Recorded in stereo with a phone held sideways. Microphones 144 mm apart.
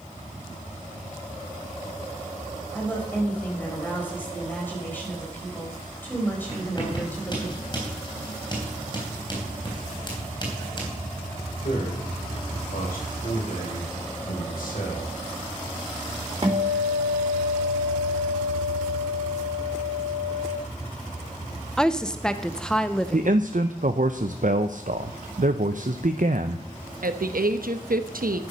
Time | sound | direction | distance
2.7 | a woman speaking | 15° left (ahead or behind) | 4.5 m
6.5 | writing | 35° left (ahead or behind) | 3.5 m
11.6 | a man speaking | 85° left | 6 m
16.4 | a guitar | 45° right (ahead or behind) | 3 m
21.8 | a woman speaking | 5° left (ahead or behind) | 0.7 m
23.1 | a man speaking | 65° right (ahead or behind) | 0.6 m
27.0 | a woman speaking | 85° right | 1.0 m